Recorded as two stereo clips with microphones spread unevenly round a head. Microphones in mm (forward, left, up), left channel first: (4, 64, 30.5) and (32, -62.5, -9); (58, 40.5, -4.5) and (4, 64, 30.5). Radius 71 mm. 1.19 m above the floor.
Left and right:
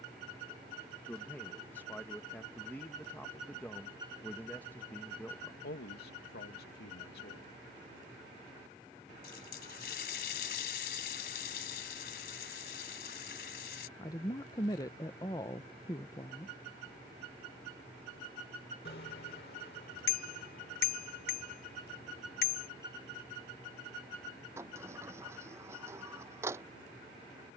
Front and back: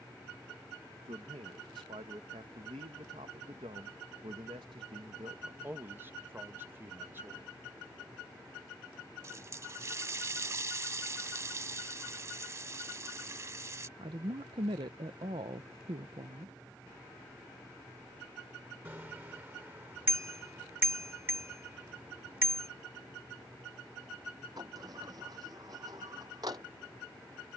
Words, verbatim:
To obtain it, the spider would have to leave the top of the dome where the nest is being built, always frogs feeding its hole. I did not commit it at all, he replied.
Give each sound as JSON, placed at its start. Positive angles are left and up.
{"t": 1.1, "sound": "a man speaking", "azimuth_deg": -175}
{"t": 5.6, "sound": "a man speaking", "azimuth_deg": 95}
{"t": 9.2, "sound": "a running tap", "azimuth_deg": 125}
{"t": 14.0, "sound": "a woman speaking", "azimuth_deg": 175}
{"t": 18.9, "sound": "a bicycle bell", "azimuth_deg": 105}
{"t": 24.6, "sound": "a sliding door", "azimuth_deg": -150}